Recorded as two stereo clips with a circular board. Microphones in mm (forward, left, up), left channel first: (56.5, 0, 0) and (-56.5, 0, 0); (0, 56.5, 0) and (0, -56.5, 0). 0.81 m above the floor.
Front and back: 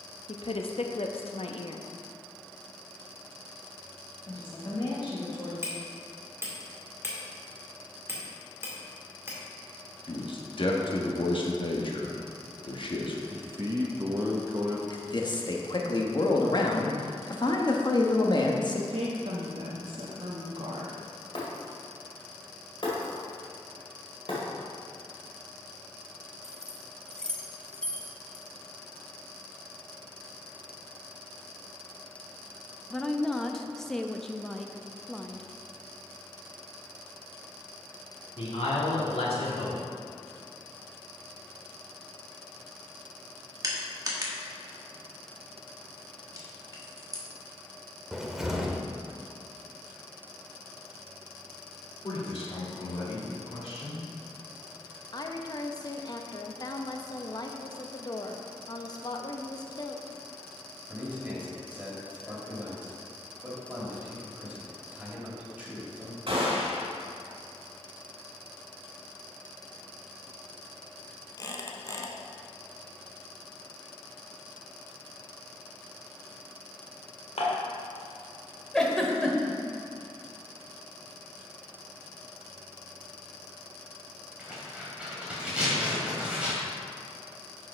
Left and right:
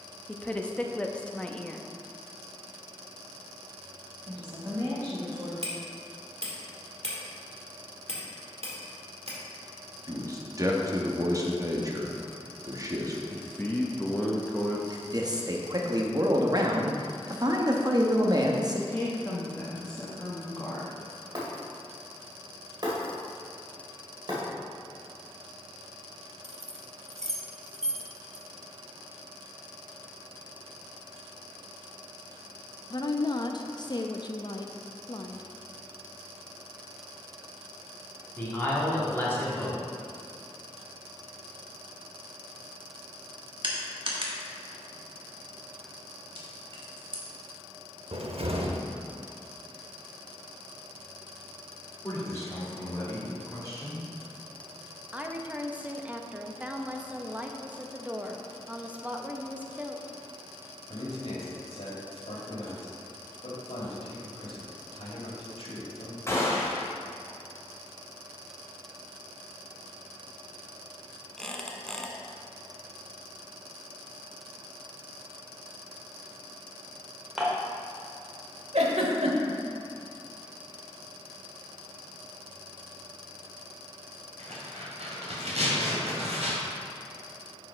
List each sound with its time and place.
0.3 s a woman speaking: 10° left, 0.7 m
4.3 s a woman speaking: 40° right, 1.5 m
5.6 s hammering: 115° right, 1.7 m
10.1 s a man speaking: 35° right, 1.1 m
13.3 s a man speaking: 155° left, 0.7 m
14.9 s a man speaking: 45° right, 0.9 m
18.9 s a woman speaking: 160° left, 0.8 m
21.4 s breaking glass: 40° right, 2 m
26.4 s keys jangling: 85° right, 0.7 m
32.9 s a woman speaking: 85° left, 0.5 m
38.4 s a man speaking: 20° left, 2 m
43.6 s crushing: 125° right, 1.2 m
48.1 s a cupboard door: 95° right, 0.7 m
52.0 s a man speaking: 25° left, 2 m
55.1 s a woman speaking: 20° right, 0.7 m
60.9 s a man speaking: 105° left, 2 m
66.3 s a gunshot: 155° left, 2.0 m
71.4 s a squeak: 10° left, 0.8 m
77.4 s dishes clattering: 5° right, 1.6 m
78.7 s a giggle: 85° right, 1.0 m
84.4 s tearing paper: 100° right, 2.5 m